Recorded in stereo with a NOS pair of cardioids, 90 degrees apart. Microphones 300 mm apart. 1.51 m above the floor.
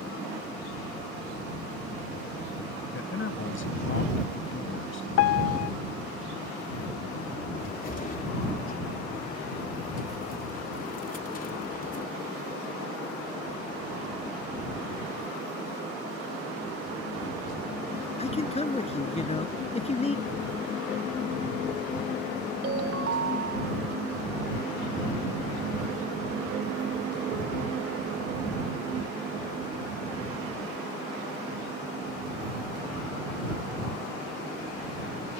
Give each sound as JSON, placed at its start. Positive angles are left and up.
{"t": 2.9, "sound": "a man speaking", "azimuth_deg": 45}
{"t": 5.2, "sound": "a piano", "azimuth_deg": 60}
{"t": 7.5, "sound": "a cupboard door", "azimuth_deg": 30}
{"t": 18.2, "sound": "a man speaking", "azimuth_deg": 20}
{"t": 22.6, "sound": "a ringtone", "azimuth_deg": -55}